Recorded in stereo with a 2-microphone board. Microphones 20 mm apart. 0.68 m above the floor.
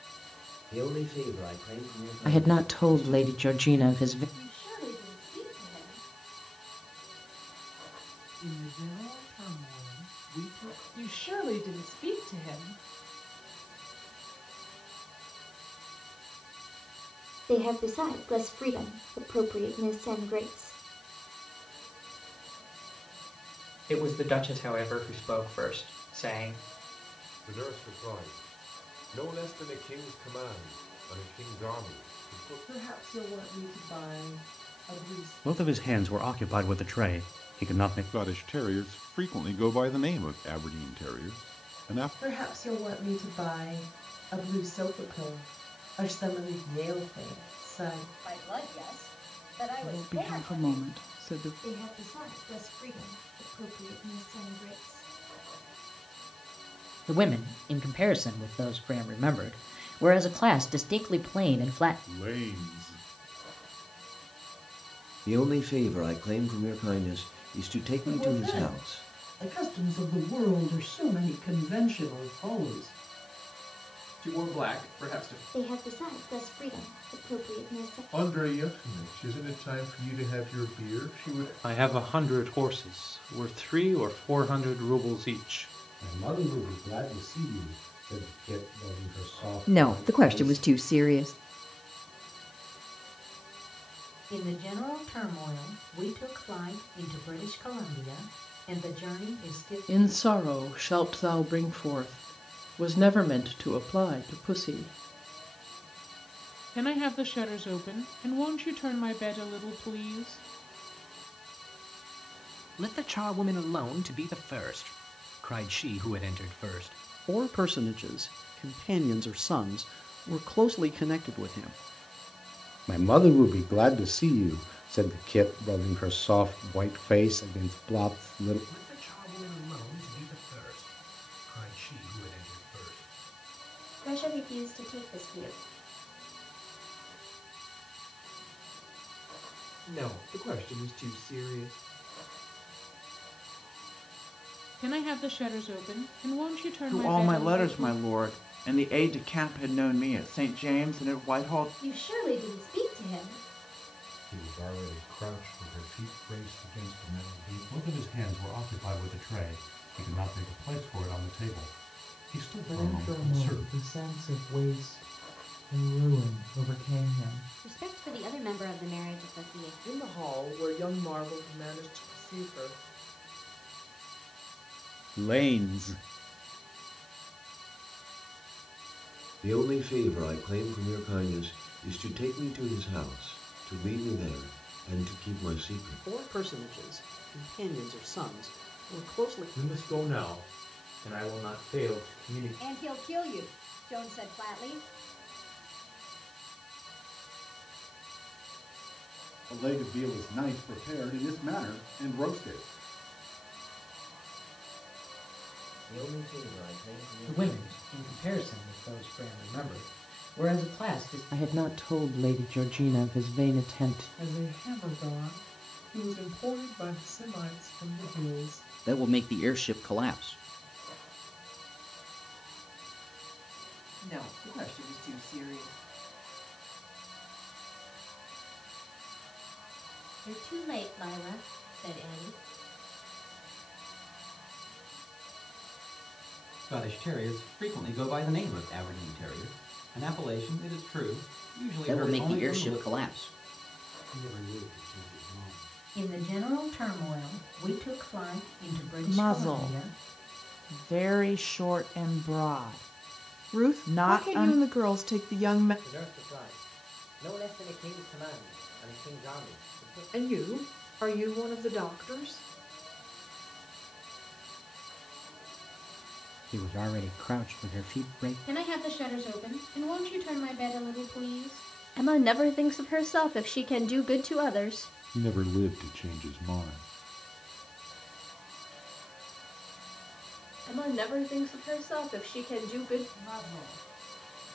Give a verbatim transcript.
The only favor I claim from your... I had not told Lady Georgina of his... You surely didn't speak to him. In the general turmoil, we took... You surely didn't speak to him. They have besides less freedom, appropriateness, and grace. It was the Duchess, however, who spoke first, saying, The nurse replied, no less than a king's command on a king's army to put... Perhaps you'll want me to buy a blue... Both of his hands were occupied with the tray. He could not make... Scottish Terriers frequently go by the name of Aberdeen Terriers. And after... Perhaps you'll want me to buy a blue sofa pillow, or some of these nail paint. Son. By blood, yes. But I was... Be half a moment, said the... They have besides less freedom, appropriateness, and grace. The women, in comparison with those Graham remembered, were as a class distinctly plain and flat. Lanes. The only favor I claim from your kindness is to take me to his house. The customs of the world are so many conventional follows. She wore black, perhaps to... They have besides less freedom, appropriateness... Andrei Yevgenovich, isn't it time for you to have your beer? She would... I have a hundred horses, worth three or four hundred rubles each. My mother would be glad to see you, said Kit, rubbing her soft... No, the question was too serious. In the general turmoil, we took flight into British Columbia, and the journey is still... In sorrow shalt thou bring forth, was never meant to apply to pussy. Can I have the shutters open, and won't you turn my bed a little, please? Let the charwoman alone to be the first, cried she who had entered first. Four personages, companions or sons, were closely connected with him. My mother would be glad to see you, said the Kit, rubbing her soft white face against Blop's little... Let the charwoman alone to be the first, cried she who had entered first. Prussia refused to take this view. No, the question is too serious. Can I have the shutters open, and won't you turn to my... To all my letters, my lord, and the aide-de-camp had known me at Saint James and at Whitehall. You surely didn't speak to him. He was already crouched with her feet braced against the metal beam. Both of his hands were occupied with the tray. He could not make a place for it on the table. He stood for a moment uncertain. The sense of waste and ruin overcame him. Respect for the other member of the marriage association. In the hall, where young Marvel had managed to perceive her. Lanes. The only favor I claim from your kindness is to take me to his house, to leave me there, and to keep my secret. Four personages, companions or sons, were closely... We must go now, and I will not fail to communicate. And he'll kill you, Jones said flatly. A leg of veal is nice prepared in this manner and roasted. The only favor I claim from your... The women, in comparison with those Graham remembered, were as a class... I had not told Lady Georgina of his vain attempt. As a hammer god, he was imported by the Semites from the hills. That will make the airship collapse. No, the question was too serious. You're too late, Lyra, said Annie. Scottish Terriers frequently go by the name of Aberdeen Terrier, an appellation, it is true, usually... That will make the airship collapse. In the general turmoil, we took flight into British Muzzle. Columbia. Very short and broad. Ruth, not how can you and the girls take the young men... The nurse replied, no less than a king's command and a king's army. And you? Are you one of the doctors? He was already crouched with her feet braced. Can I have the shutters open? And won't you turn my bed a little, please? Emma never thinks of herself if she can do good to others. He never lived to change his mind. Emma never thinks of herself if she can do good... Muzzle.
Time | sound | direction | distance
0.7 | a man speaking | 5° right (ahead or behind) | 3.5 m
2.2 | a woman speaking | 5° left (ahead or behind) | 0.8 m
4.3 | a woman speaking | 70° left (ahead or behind) | 3.5 m
8.4 | a woman speaking | 60° left (ahead or behind) | 5 m
10.9 | a woman speaking | 55° left (ahead or behind) | 3 m
17.5 | a woman speaking | 55° right (ahead or behind) | 2.5 m
23.9 | a man speaking | 50° left (ahead or behind) | 3.5 m
27.5 | a man speaking | 50° left (ahead or behind) | 2.5 m
32.7 | a woman speaking | 50° left (ahead or behind) | 5 m
35.5 | a man speaking | 15° left (ahead or behind) | 0.7 m
38.1 | a man speaking | 15° left (ahead or behind) | 0.6 m
42.2 | a woman speaking | 20° left (ahead or behind) | 3.5 m
48.2 | a woman speaking | 40° left (ahead or behind) | 4 m
49.8 | a woman speaking | centre (ahead or behind) | 0.6 m
51.6 | a woman speaking | 30° left (ahead or behind) | 7 m
57.1 | a man speaking | 35° right (ahead or behind) | 1.0 m
62.1 | a man speaking | 20° right (ahead or behind) | 1.5 m
65.3 | a man speaking | 10° right (ahead or behind) | 1.2 m
68.0 | a woman speaking | 40° left (ahead or behind) | 5 m
74.2 | a man speaking | 55° left (ahead or behind) | 4.5 m
75.5 | a woman speaking | 60° left (ahead or behind) | 1.9 m
78.1 | a man speaking | 60° left (ahead or behind) | 3.5 m
81.6 | a man speaking | 25° right (ahead or behind) | 1.2 m
86.0 | a man speaking | 10° left (ahead or behind) | 5 m
89.7 | a woman speaking | 10° left (ahead or behind) | 0.5 m
94.3 | a woman speaking | 80° left | 3.5 m
99.9 | a woman speaking | 5° left (ahead or behind) | 1.0 m
106.8 | a woman speaking | 40° left (ahead or behind) | 1.0 m
112.8 | a man speaking | 10° right (ahead or behind) | 0.8 m
117.3 | a man speaking | 40° right (ahead or behind) | 0.6 m
122.9 | a man speaking | 35° left (ahead or behind) | 0.8 m
128.7 | a man speaking | 45° left (ahead or behind) | 7.5 m
134.1 | a woman speaking | 80° left | 3.5 m
139.9 | a woman speaking | 30° left (ahead or behind) | 3 m
144.8 | a woman speaking | 30° right (ahead or behind) | 1.4 m
146.9 | a woman speaking | 50° left (ahead or behind) | 1.0 m
151.8 | a woman speaking | 65° left (ahead or behind) | 2.5 m
154.3 | a man speaking | 70° left (ahead or behind) | 3 m
157.7 | a man speaking | 15° right (ahead or behind) | 3 m
162.7 | a woman speaking | 20° left (ahead or behind) | 2 m
167.6 | a woman speaking | 65° right (ahead or behind) | 1.3 m
169.8 | a woman speaking | 30° left (ahead or behind) | 2.5 m
175.2 | a man speaking | 25° left (ahead or behind) | 0.7 m
179.4 | a man speaking | 50° right (ahead or behind) | 2 m
186.1 | a man speaking | 20° right (ahead or behind) | 1.6 m
189.6 | a man speaking | 20° left (ahead or behind) | 2.5 m
192.6 | a woman speaking | 55° left (ahead or behind) | 2 m
199.5 | a man speaking | 50° left (ahead or behind) | 3.5 m
205.9 | a man speaking | 45° left (ahead or behind) | 3 m
207.3 | a man speaking | 75° left (ahead or behind) | 3 m
211.3 | a woman speaking | 50° right (ahead or behind) | 0.8 m
214.2 | a woman speaking | 5° right (ahead or behind) | 4 m
218.9 | a man speaking | 15° left (ahead or behind) | 0.6 m
224.0 | a woman speaking | 65° left (ahead or behind) | 4 m
230.2 | a woman speaking | 60° left (ahead or behind) | 4.5 m
236.7 | a man speaking | 20° left (ahead or behind) | 4 m
241.9 | a man speaking | 20° left (ahead or behind) | 1.6 m
244.1 | a man speaking | 10° left (ahead or behind) | 6 m
245.9 | a woman speaking | 10° left (ahead or behind) | 4.5 m
249.1 | a woman speaking | 15° left (ahead or behind) | 0.7 m
253.5 | a woman speaking | 30° right (ahead or behind) | 1.0 m
255.8 | a man speaking | 5° left (ahead or behind) | 2.5 m
260.1 | a woman speaking | 5° left (ahead or behind) | 3 m
266.5 | a man speaking | 25° left (ahead or behind) | 0.7 m
268.4 | a woman speaking | 75° left (ahead or behind) | 3.5 m
272.0 | a woman speaking | 45° left (ahead or behind) | 1.0 m
275.1 | a man speaking | 5° right (ahead or behind) | 0.9 m
280.7 | a woman speaking | 65° left (ahead or behind) | 3.5 m
283.1 | a woman speaking | 40° left (ahead or behind) | 7.5 m